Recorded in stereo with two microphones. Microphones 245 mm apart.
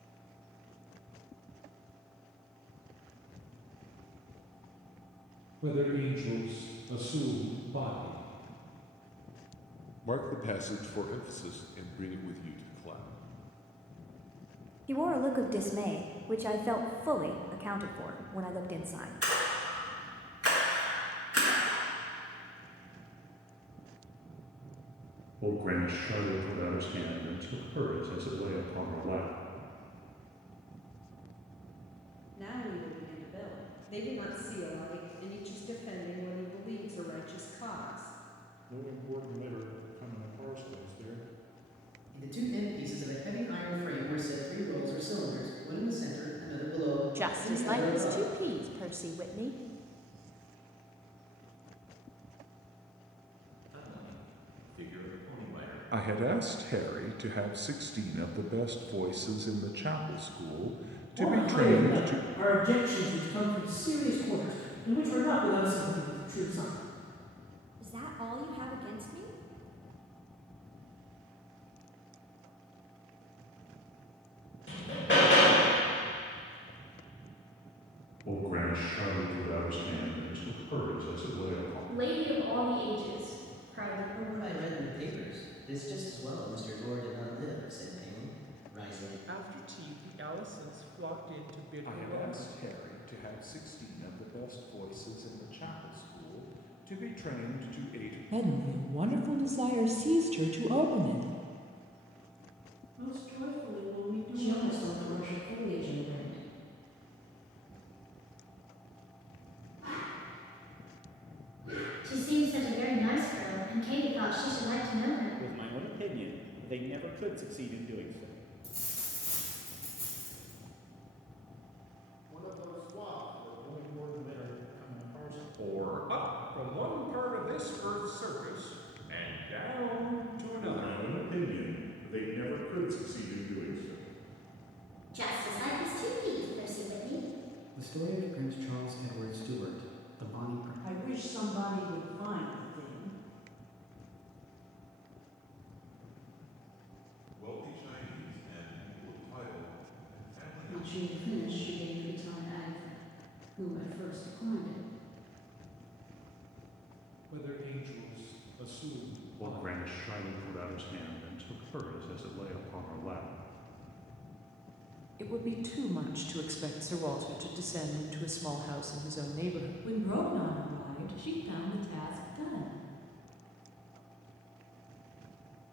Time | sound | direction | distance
5.6 | a man speaking | 65° right (ahead or behind) | 1.0 m
10.1 | a man speaking | 30° left (ahead or behind) | 0.5 m
14.9 | a woman speaking | 10° right (ahead or behind) | 0.7 m
19.2 | a splash | 75° right (ahead or behind) | 2 m
25.4 | a man speaking | 40° right (ahead or behind) | 0.8 m
32.4 | a woman speaking | centre (ahead or behind) | 0.9 m
33.9 | a woman speaking | 25° left (ahead or behind) | 1.0 m
38.7 | a man speaking | 30° right (ahead or behind) | 1.2 m
42.1 | a man speaking | 50° right (ahead or behind) | 1.8 m
47.1 | a woman speaking | 10° right (ahead or behind) | 0.6 m
53.7 | a man speaking | 70° right (ahead or behind) | 1.5 m
55.9 | a man speaking | 45° right (ahead or behind) | 0.5 m
61.2 | a man speaking | 30° left (ahead or behind) | 2.5 m
67.8 | a woman speaking | 20° right (ahead or behind) | 0.7 m
74.7 | hammering | 50° left (ahead or behind) | 2.5 m
78.2 | a man speaking | 35° left (ahead or behind) | 2.5 m
81.9 | a woman speaking | 50° right (ahead or behind) | 1.1 m
84.2 | a man speaking | 5° right (ahead or behind) | 3.5 m
89.3 | a woman speaking | 55° right (ahead or behind) | 0.7 m
91.8 | a man speaking | 35° left (ahead or behind) | 1.0 m
98.3 | a woman speaking | 25° right (ahead or behind) | 0.7 m
103.0 | a woman speaking | 65° right (ahead or behind) | 3 m
104.3 | a woman speaking | 65° left (ahead or behind) | 2 m
109.8 | a whoosh | 75° right (ahead or behind) | 3 m
112.0 | a woman speaking | 75° right (ahead or behind) | 3.5 m
115.4 | a man speaking | 30° right (ahead or behind) | 0.7 m
118.6 | a dropped coin | 25° left (ahead or behind) | 3.5 m
122.3 | a man speaking | 20° left (ahead or behind) | 1.5 m
123.6 | a man speaking | 10° right (ahead or behind) | 2.0 m
125.6 | a man speaking | 50° right (ahead or behind) | 1.1 m
130.6 | a man speaking | 60° left (ahead or behind) | 1.9 m
135.1 | a woman speaking | 80° right | 2.5 m
137.8 | a man speaking | 75° right (ahead or behind) | 1.4 m
140.8 | a woman speaking | 15° right (ahead or behind) | 1.6 m
147.3 | a man speaking | 15° left (ahead or behind) | 3.5 m
150.7 | a woman speaking | 10° left (ahead or behind) | 3 m
157.3 | a man speaking | 70° right (ahead or behind) | 1.1 m
159.4 | a man speaking | 5° left (ahead or behind) | 0.8 m
165.2 | a woman speaking | 10° right (ahead or behind) | 0.8 m
169.8 | a woman speaking | 85° left | 1.3 m